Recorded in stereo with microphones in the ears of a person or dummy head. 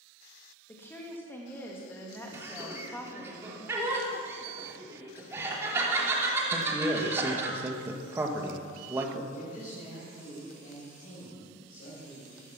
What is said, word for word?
The curious thing is that Annette said property. Engineer seems to think that property, like a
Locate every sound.
0.7 s a woman speaking: 10° left (ahead or behind), 2.5 m
2.3 s laughter: 15° right (ahead or behind), 3.5 m
6.5 s a man speaking: 10° right (ahead or behind), 1.7 m
9.3 s a man speaking: 50° left (ahead or behind), 5 m